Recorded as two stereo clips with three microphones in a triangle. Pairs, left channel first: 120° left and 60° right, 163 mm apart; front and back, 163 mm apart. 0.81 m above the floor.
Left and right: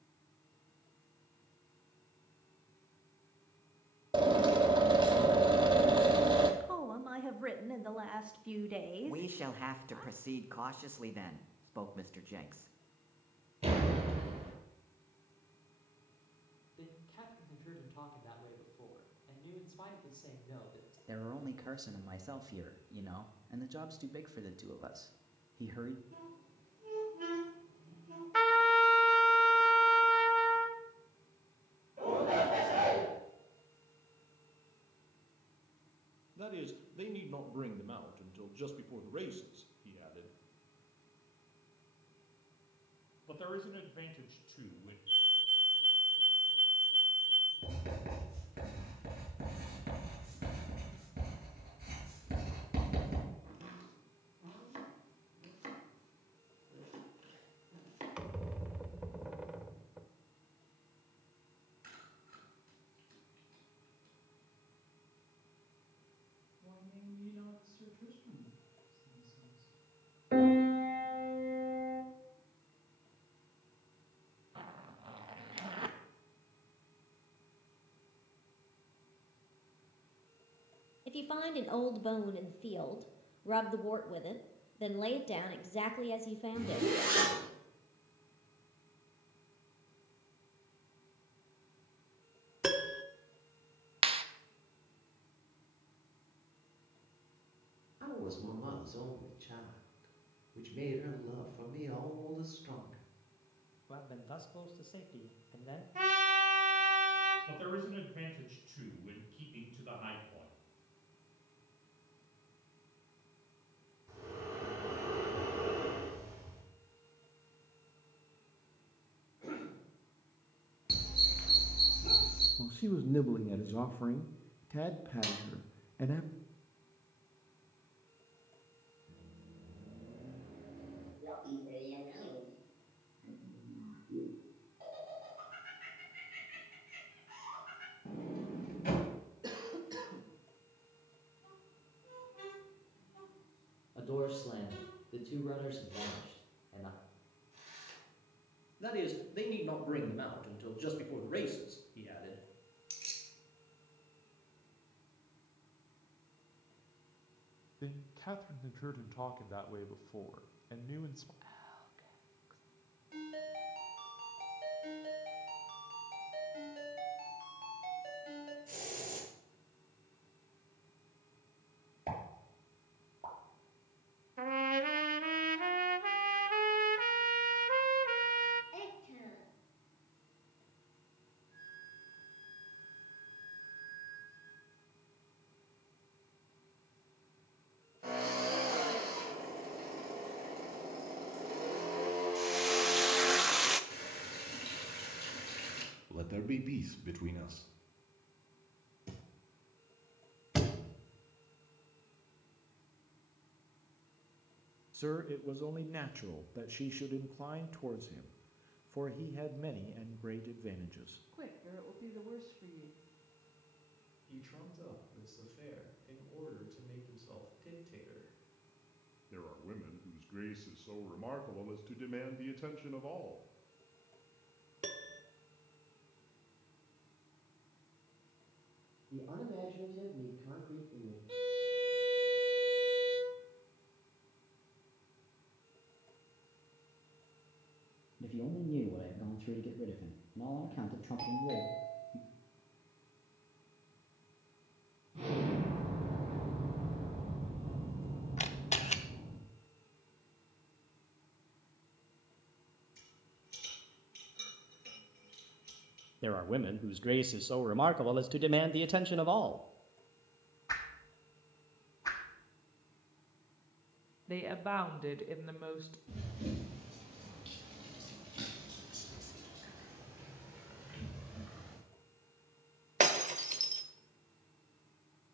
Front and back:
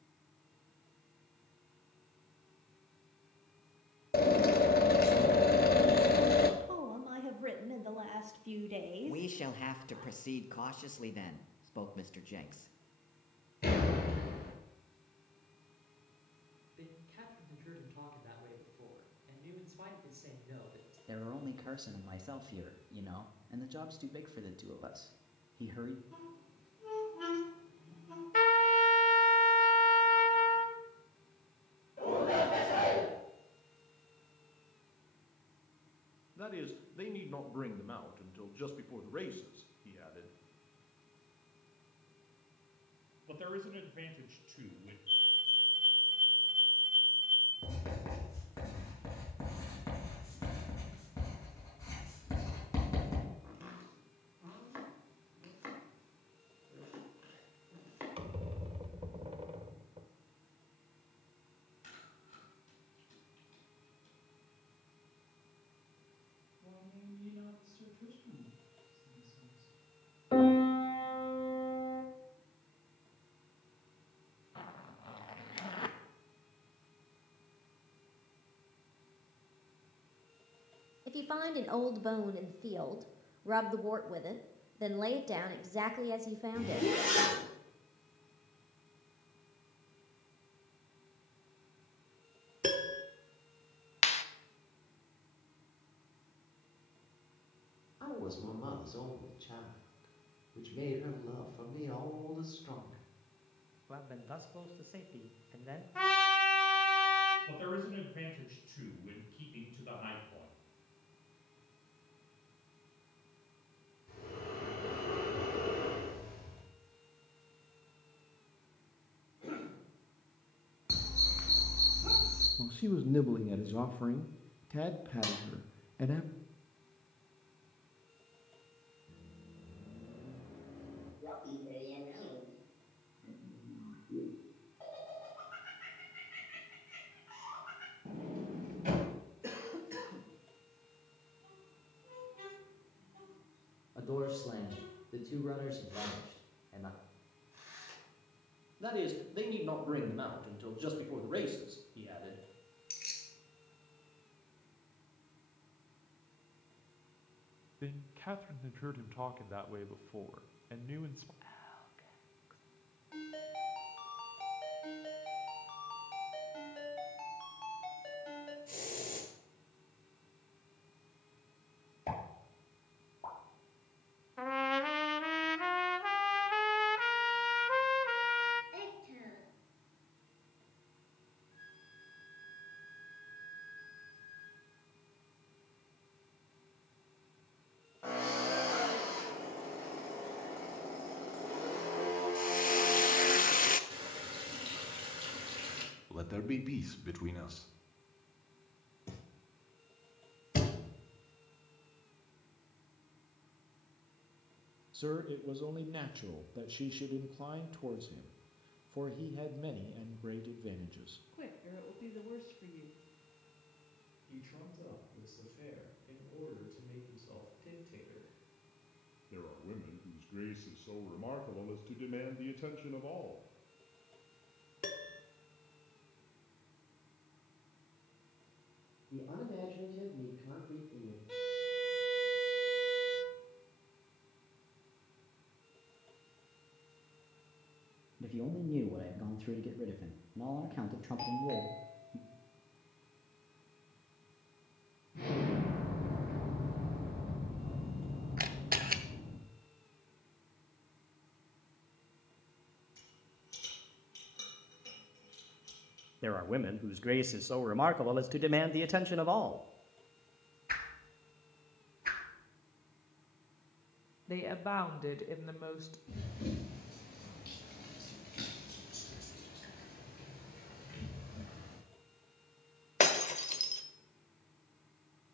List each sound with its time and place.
4.1 s a drill: straight ahead, 1.0 m
6.6 s a woman speaking: 145° right, 1.1 m
9.1 s a man speaking: 10° left, 0.8 m
13.6 s a door slam: 10° right, 2.0 m
16.8 s a man speaking: straight behind, 2 m
21.1 s a man speaking: 125° right, 1.0 m
26.1 s a squeak: 90° right, 3 m
28.3 s a trumpet: 30° left, 1.1 m
32.0 s a shout: 30° right, 4.5 m
36.4 s a man speaking: 75° right, 1.0 m
43.3 s a man speaking: 175° left, 1.4 m
45.1 s a fire alarm: 60° left, 4.5 m
47.6 s writing: 70° right, 4.5 m
53.4 s chopping: 105° right, 2.5 m
58.2 s a squeak: 145° right, 0.6 m
61.8 s chewing: 40° right, 6 m
66.6 s a woman speaking: 35° right, 5 m
70.3 s a piano: 55° right, 1.5 m
74.5 s a zipper: 30° right, 0.6 m
81.1 s a woman speaking: 125° left, 0.8 m
86.5 s a zipper: 40° right, 6 m
92.6 s a piano: 145° right, 0.8 m
94.0 s a clap: 25° right, 0.6 m
98.0 s a woman speaking: 60° right, 2.5 m
103.9 s a man speaking: 110° left, 0.9 m
106.0 s a trumpet: 80° right, 1.5 m
107.5 s a man speaking: 25° right, 4 m
114.1 s breathing: 10° left, 2.5 m
119.4 s a cough: 55° left, 3.5 m
120.9 s a dog barking: 110° left, 1.8 m
122.6 s a man speaking: 65° left, 0.7 m
125.2 s a snare drum: 70° right, 1.9 m
129.1 s a microwave: 70° right, 3.5 m
131.2 s laughter: 75° right, 2.5 m
138.1 s a sliding door: 145° left, 2.5 m
139.4 s a cough: 110° right, 1.3 m
141.4 s a squeak: 145° left, 3 m
143.9 s a man speaking: 70° left, 1.6 m
145.9 s keys jangling: 105° right, 2.5 m
148.8 s a man speaking: 120° left, 1.8 m
152.9 s keys jangling: 10° right, 1.3 m
157.8 s a man speaking: 115° left, 0.6 m
161.4 s whispering: 50° right, 0.5 m
163.1 s a ringtone: 85° right, 2.0 m
168.7 s a hiss: 30° right, 1.7 m
172.1 s a pop: 30° right, 2 m
174.4 s a trumpet: 90° right, 0.5 m
178.7 s a child speaking: 160° left, 1.8 m
181.5 s a flute: 60° right, 5 m
188.0 s a drill: 75° right, 4 m
192.3 s frying: 30° left, 0.6 m
193.9 s a running tap: 120° left, 1.9 m
196.1 s a man speaking: 90° right, 1.1 m
199.1 s a thud: 70° right, 2 m
200.6 s a thud: 30° left, 1.6 m
204.9 s a man speaking: 130° right, 0.8 m
211.3 s a woman speaking: straight ahead, 1.0 m
214.3 s a man speaking: 25° left, 3.5 m
219.3 s a man speaking: 30° left, 0.8 m
224.8 s a piano: 25° right, 0.7 m
229.1 s a man speaking: 10° right, 1.8 m
231.3 s a violin: 95° right, 0.7 m
238.2 s a man speaking: 90° left, 1.0 m
241.2 s a doorbell: 110° right, 2.5 m
245.2 s an explosion: 15° right, 3 m
248.4 s a camera shutter: 160° left, 0.6 m
253.0 s a rattle: 70° right, 4.5 m
256.2 s a man speaking: 110° right, 0.5 m
260.7 s a whoosh: 175° right, 1.4 m
264.3 s a woman speaking: 10° right, 0.7 m
266.1 s running footsteps: 20° right, 4 m; by 271.8 s 25° left, 4 m
273.0 s breaking glass: 30° right, 0.8 m